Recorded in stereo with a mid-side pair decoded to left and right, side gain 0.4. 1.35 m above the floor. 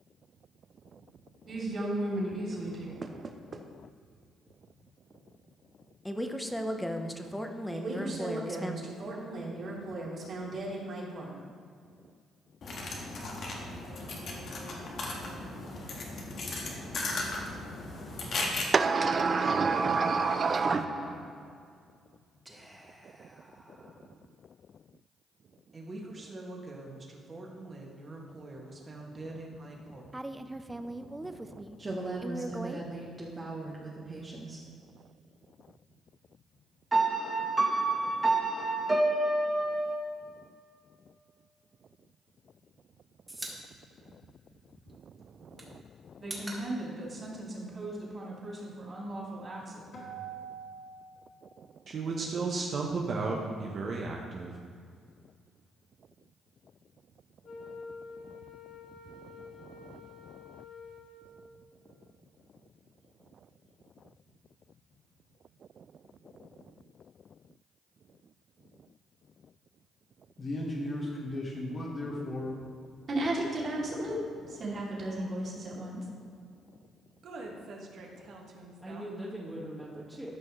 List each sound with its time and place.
1.5 s a woman speaking: 45° right, 3.5 m
3.0 s knocking: 45° right, 0.8 m
6.0 s a woman speaking: 10° left, 0.9 m
7.7 s a woman speaking: 55° right, 3.5 m
12.6 s cutlery clinking: 60° left, 1.5 m
18.7 s a sliding door: 40° right, 0.5 m
22.4 s whispering: 5° right, 1.8 m
25.7 s a woman speaking: 35° right, 2.0 m
30.1 s a woman speaking: 15° right, 0.6 m
31.8 s a woman speaking: 30° right, 1.4 m
36.9 s a piano: 25° right, 2.0 m
43.3 s a pop: 10° right, 2.0 m
46.2 s a woman speaking: 35° right, 3 m
49.9 s a guitar: 60° left, 3 m
51.9 s a man speaking: 55° right, 1.0 m
57.4 s a flute: 55° left, 1.3 m
70.4 s a man speaking: 45° left, 1.7 m
73.1 s a woman speaking: 45° right, 3 m
77.2 s a woman speaking: 70° right, 1.6 m
78.8 s a woman speaking: straight ahead, 2.0 m